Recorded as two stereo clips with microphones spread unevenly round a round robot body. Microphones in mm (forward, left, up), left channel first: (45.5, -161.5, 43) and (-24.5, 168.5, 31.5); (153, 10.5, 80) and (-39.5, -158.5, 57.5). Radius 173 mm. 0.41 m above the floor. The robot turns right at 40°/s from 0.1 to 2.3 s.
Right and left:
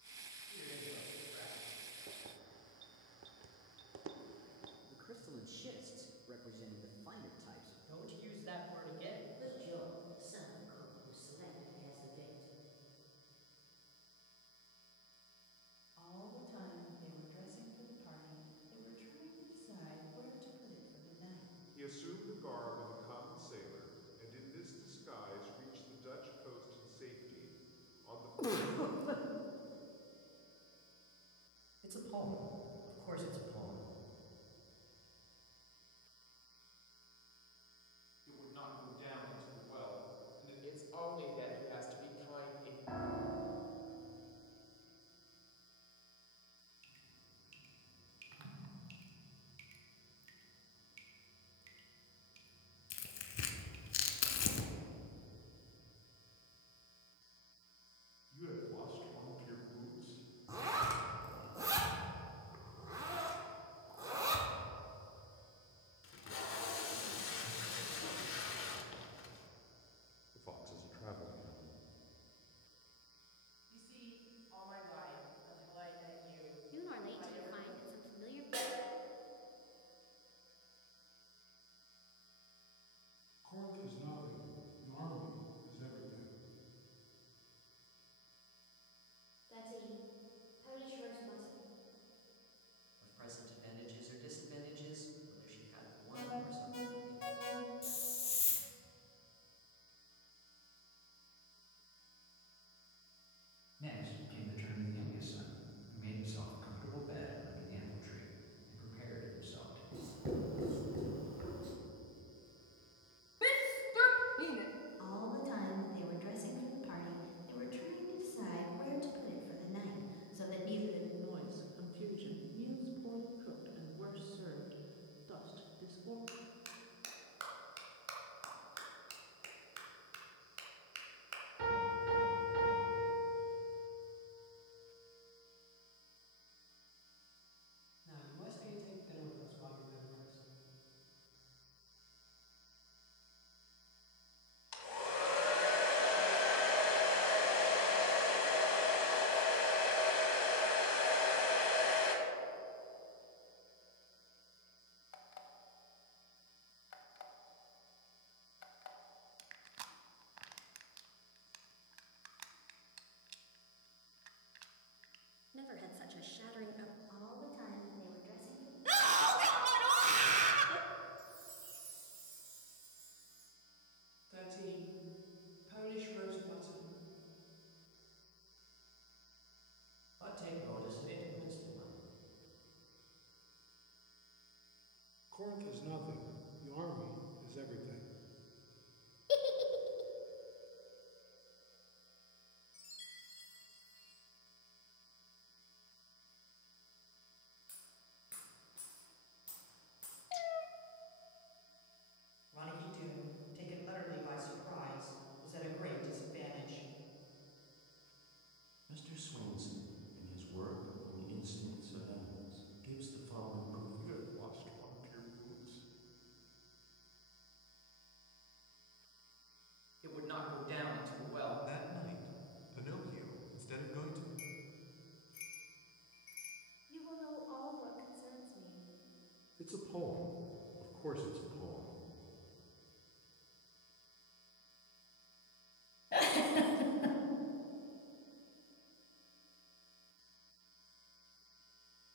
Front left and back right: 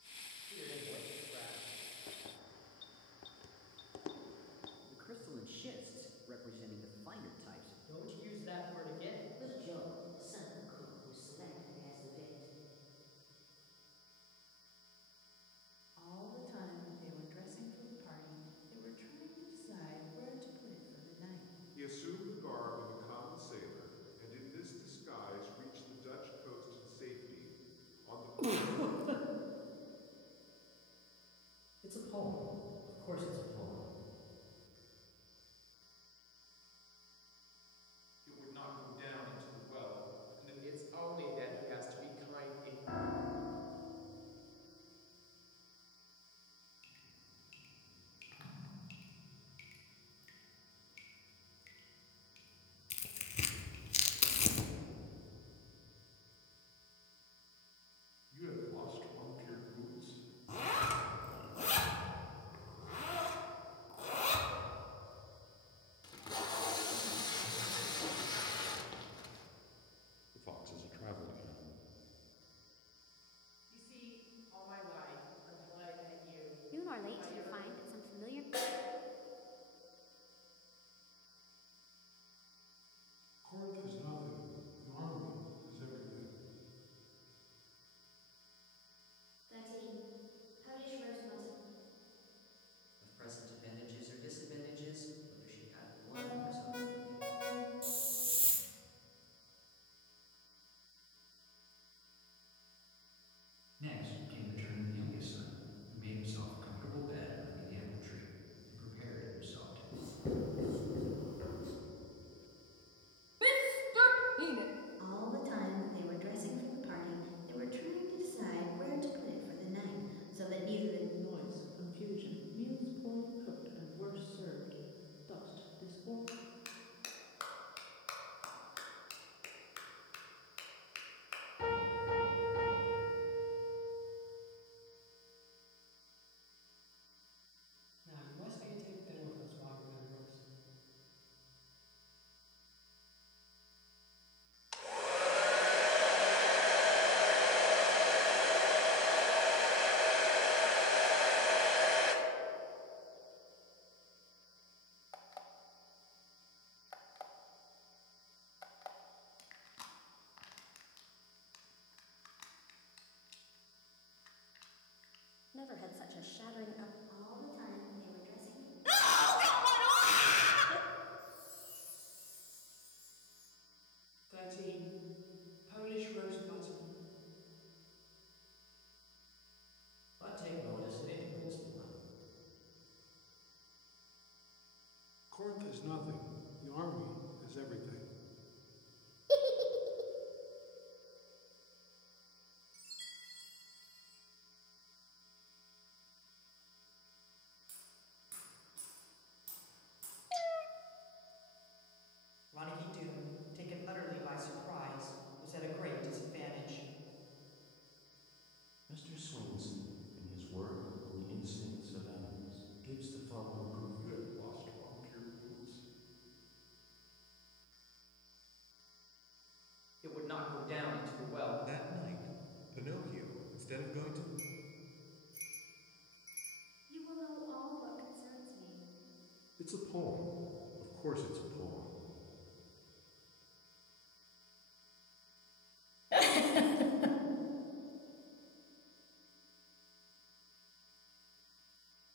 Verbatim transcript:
The crystalline schists, representing the finer types. Don't use that word again. The Joe, the son of the cook who selected as the bait. All the time they were dressing for the party, they were trying to decide where to put it for the night. He assumed the garb of a common sailor, and in this disguise reached the Dutch coast in safety. On the It's a poem. Of course it's a poem. It would not go down into the well, and it it's only that he has to be kind in... You have lost one of your boots. The fox is a traveling animal. You see, all my life, until I met you. Soon or late, you find that some familiar. Corinth is nothing. An army is everything. With present advantages or disadvantages, whether she had one or something. Next came the turn of the youngest son, who made himself a comfortable bed under the apple tree and prepared himself to Mister Peanut! All the time they were dressing for the party, they were trying to decide where to put it for the night, so that neither the noise, confusion, meals poorly cooked and worse served, dust, disorder. Now, you must stay and take dinner with us while you're at rest. Never had such a shattering up all the time they were dressing. thirteen. Polish rose button. I take notice of it, Winston. Corinth is nothing. The army is everything. Ronnie Doom, taken utterly by surprise, was at a great disadvantage. Mister Swainson, in his work on the instincts of animals, gives the following proof. You have lost one of your boots. It would not go down into the well. That night, Pinocchio, instead of going to... You will know all what concerns me. It's a poem. Of course it's a poem.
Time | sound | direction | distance
0.5 | a man speaking | 65° right | 1.8 m
2.1 | keys jangling | 50° left | 0.6 m
4.9 | a man speaking | 160° left | 0.8 m
7.9 | a woman speaking | 85° left | 1.7 m
9.4 | a woman speaking | 140° left | 1.7 m
16.0 | a woman speaking | 5° right | 2.5 m
21.8 | a man speaking | 15° left | 1.3 m
28.4 | a giggle | 150° right | 0.9 m
31.8 | a man speaking | 110° left | 2 m
38.3 | a man speaking | 5° right | 3.5 m
40.6 | a woman speaking | 150° right | 1.5 m
42.9 | a piano | 5° left | 1.8 m
46.8 | dripping | 85° left | 1.5 m
52.9 | tearing paper | 25° right | 0.9 m
58.3 | a man speaking | 5° right | 3 m
60.5 | a zipper | 40° left | 1.3 m
66.0 | tape being pulled | 35° right | 1.0 m
70.3 | a man speaking | straight ahead | 1.2 m
73.7 | a woman speaking | 80° left | 3.5 m
76.7 | a woman speaking | 40° right | 1.0 m
78.5 | a snare drum | 100° left | 3.5 m
83.4 | a man speaking | 135° right | 3 m
89.5 | a woman speaking | 155° right | 1.8 m
93.0 | a man speaking | 90° left | 2 m
96.1 | an alarm | 45° right | 2 m
97.8 | a hiss | 130° right | 1.3 m
103.8 | a man speaking | 160° right | 3.5 m
109.9 | writing | 105° left | 3.5 m
113.4 | a shout | 140° right | 0.7 m
115.0 | a woman speaking | 115° right | 2 m
121.2 | a woman speaking | 90° left | 1.0 m
126.3 | a clap | 60° left | 1.7 m
131.6 | a piano | 105° left | 3.5 m
138.1 | a man speaking | 80° right | 2.5 m
144.7 | a hair dryer | 50° right | 1.6 m
155.1 | an alarm clock | 35° right | 1.1 m
159.4 | crushing | 85° left | 0.7 m
165.5 | a woman speaking | 120° left | 0.9 m
167.1 | a woman speaking | 160° right | 1.8 m
168.8 | a scream | 70° left | 0.8 m
171.2 | a chime | 120° left | 3 m
174.3 | a woman speaking | 45° left | 3 m
180.2 | a man speaking | 75° left | 3 m
185.3 | a man speaking | 45° left | 1.1 m
189.3 | a giggle | 60° right | 0.9 m
192.7 | a chime | 145° right | 2 m
197.7 | a dropped coin | 170° right | 3.5 m
200.3 | a cat meowing | 45° right | 0.5 m
202.5 | a man speaking | 15° right | 3 m
208.9 | a man speaking | 135° left | 1.4 m
214.0 | a man speaking | 95° left | 1.5 m
220.0 | a man speaking | 135° left | 1.9 m
221.7 | a man speaking | 100° right | 1.5 m
224.4 | a bell | 65° right | 1.3 m
226.9 | a woman speaking | 160° right | 1.3 m
229.6 | a man speaking | 20° left | 1.1 m
236.1 | a giggle | 15° right | 1.1 m